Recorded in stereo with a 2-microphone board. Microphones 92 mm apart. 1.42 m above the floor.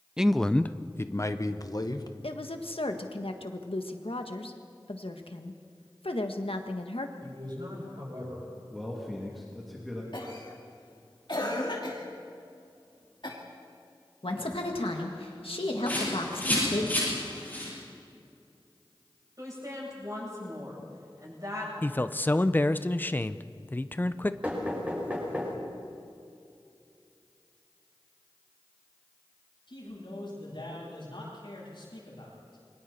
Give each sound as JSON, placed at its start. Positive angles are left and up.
{"t": 0.2, "sound": "a man speaking", "side_deg": -10, "distance_m": 0.6}
{"t": 2.2, "sound": "a woman speaking", "side_deg": 85, "distance_m": 1.5}
{"t": 7.2, "sound": "a man speaking", "side_deg": -55, "distance_m": 9.5}
{"t": 8.7, "sound": "a man speaking", "side_deg": 0, "distance_m": 3.0}
{"t": 10.1, "sound": "a cough", "side_deg": 55, "distance_m": 2.5}
{"t": 14.2, "sound": "a woman speaking", "side_deg": 80, "distance_m": 1.9}
{"t": 15.9, "sound": "a bird", "side_deg": 20, "distance_m": 8.5}
{"t": 19.4, "sound": "a woman speaking", "side_deg": -35, "distance_m": 8.5}
{"t": 21.8, "sound": "a man speaking", "side_deg": 20, "distance_m": 0.6}
{"t": 24.4, "sound": "knocking", "side_deg": -15, "distance_m": 5.5}
{"t": 29.7, "sound": "a man speaking", "side_deg": 60, "distance_m": 9.5}